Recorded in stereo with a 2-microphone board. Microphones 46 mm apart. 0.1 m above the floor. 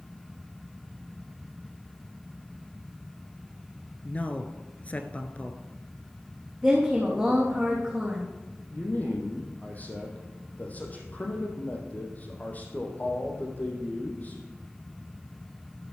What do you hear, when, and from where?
4.0 s a man speaking: 30° left (ahead or behind), 1.2 m
6.6 s a woman speaking: 5° right (ahead or behind), 4.5 m
8.7 s a man speaking: 35° left (ahead or behind), 3.5 m